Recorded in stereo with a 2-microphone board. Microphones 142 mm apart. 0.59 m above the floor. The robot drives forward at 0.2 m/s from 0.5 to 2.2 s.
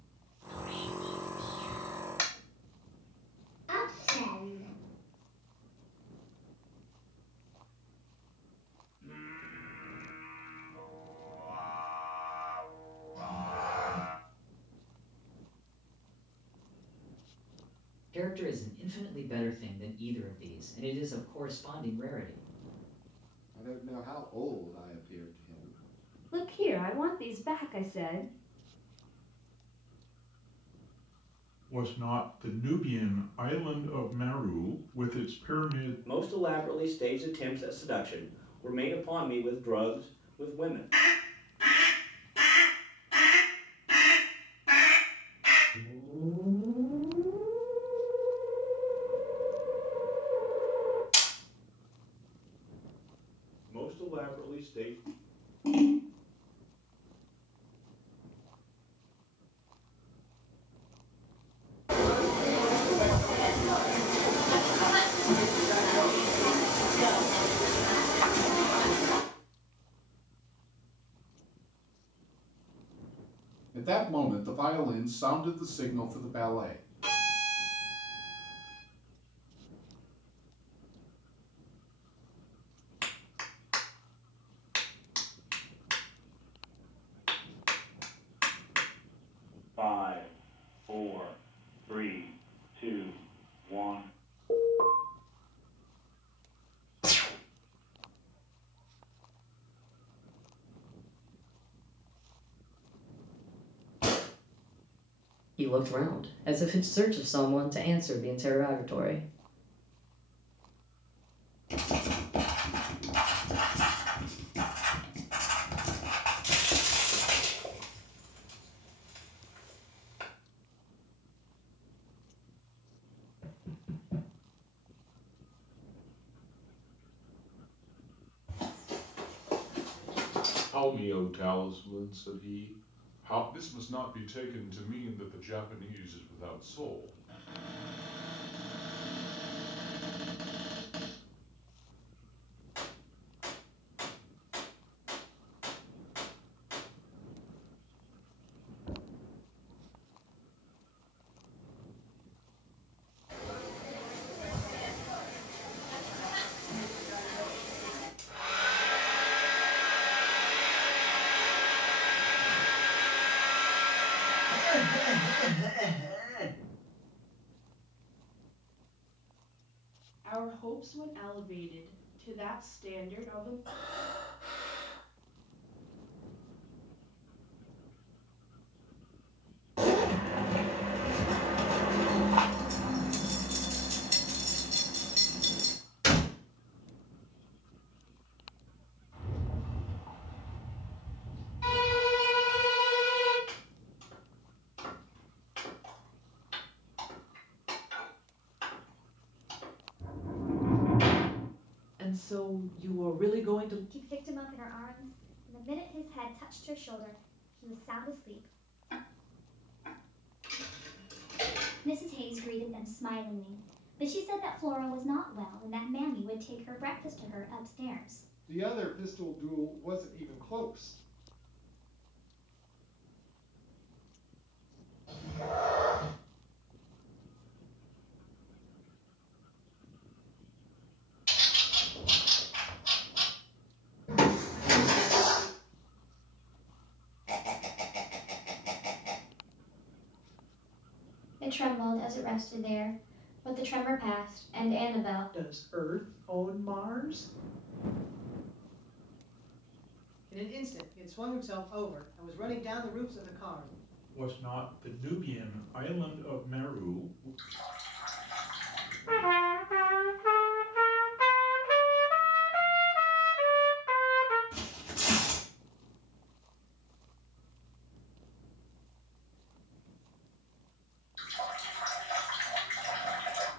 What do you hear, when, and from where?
0.5 s whispering: 60° left (ahead or behind), 1.2 m
2.2 s tapping: 15° left (ahead or behind), 0.8 m
3.7 s a child speaking: 60° left (ahead or behind), 1.7 m
9.0 s singing: 90° left, 1.8 m
13.2 s a cat meowing: 80° left, 1.8 m
18.1 s a man speaking: 10° left (ahead or behind), 1.0 m
23.5 s a man speaking: 15° left (ahead or behind), 1.1 m
26.3 s a woman speaking: 15° left (ahead or behind), 0.6 m
31.7 s a man speaking: 45° left (ahead or behind), 1.8 m
36.0 s a man speaking: 20° left (ahead or behind), 1.2 m
40.9 s a scream: 45° left (ahead or behind), 1.2 m
45.7 s a whoosh: 35° right (ahead or behind), 0.7 m
51.1 s a camera shutter: 50° left (ahead or behind), 0.6 m
53.7 s a man speaking: 15° left (ahead or behind), 1.0 m
55.1 s scissors: 20° left (ahead or behind), 0.6 m
61.9 s frying: 15° left (ahead or behind), 0.8 m
68.2 s a clap: 35° right (ahead or behind), 0.7 m
73.7 s a man speaking: 30° right (ahead or behind), 1.2 m
77.0 s a violin: 45° right (ahead or behind), 0.9 m
83.0 s a clap: 10° left (ahead or behind), 1.1 m
89.8 s a man speaking: 30° right (ahead or behind), 0.8 m
94.5 s an alarm: 45° left (ahead or behind), 0.7 m
97.0 s a gunshot: 25° left (ahead or behind), 0.6 m
104.0 s a gunshot: 65° left (ahead or behind), 1.9 m
105.6 s a man speaking: 10° right (ahead or behind), 0.7 m
111.7 s writing: 60° left (ahead or behind), 0.7 m
116.4 s a crack: 55° left (ahead or behind), 1.4 m
123.4 s knocking: 50° left (ahead or behind), 1.4 m
128.5 s running footsteps: 45° left (ahead or behind), 1.6 m; by 130.6 s 35° left (ahead or behind), 0.7 m
130.7 s a man speaking: 65° left (ahead or behind), 1.2 m
133.5 s a man speaking: 10° left (ahead or behind), 0.9 m
137.3 s a cupboard door: centre (ahead or behind), 1.2 m
142.8 s a gunshot: 15° left (ahead or behind), 0.8 m
148.9 s a thud: 60° left (ahead or behind), 1.6 m
153.3 s frying: 35° left (ahead or behind), 1.7 m
158.2 s a hair dryer: 10° right (ahead or behind), 0.8 m
164.5 s laughter: 25° left (ahead or behind), 1.6 m
170.2 s a woman speaking: 55° left (ahead or behind), 1.7 m
173.7 s breathing: 65° left (ahead or behind), 1.0 m
179.8 s a zipper: 50° right (ahead or behind), 0.6 m
186.0 s a door slam: 25° left (ahead or behind), 1.1 m
189.1 s a rattle: 35° left (ahead or behind), 1.8 m
191.6 s a violin: 35° left (ahead or behind), 2 m
193.5 s chopping: 55° left (ahead or behind), 1.8 m
200.0 s a sliding door: 50° left (ahead or behind), 1.4 m
202.0 s a woman speaking: 5° right (ahead or behind), 1.0 m
203.9 s a woman speaking: 10° left (ahead or behind), 0.7 m
208.9 s ticking: 65° left (ahead or behind), 0.5 m
210.4 s a dropped coin: 60° left (ahead or behind), 0.9 m
211.8 s a woman speaking: 15° right (ahead or behind), 1.3 m
218.5 s a woman speaking: 10° left (ahead or behind), 0.8 m
225.1 s a cat meowing: 70° left (ahead or behind), 1.5 m
231.3 s a bird: 75° left (ahead or behind), 1.6 m
234.1 s crushing: 75° left (ahead or behind), 1.0 m
237.3 s a squeak: 70° left (ahead or behind), 1.1 m
241.4 s a woman speaking: 15° left (ahead or behind), 1.5 m
245.3 s a woman speaking: 15° right (ahead or behind), 0.9 m
250.3 s a man speaking: 5° left (ahead or behind), 1.0 m
254.1 s a man speaking: 40° left (ahead or behind), 1.9 m
257.4 s a running tap: 50° left (ahead or behind), 0.9 m
259.1 s a trumpet: 20° left (ahead or behind), 0.8 m
264.5 s tearing paper: 35° left (ahead or behind), 1.5 m
271.2 s a running tap: 60° left (ahead or behind), 1.5 m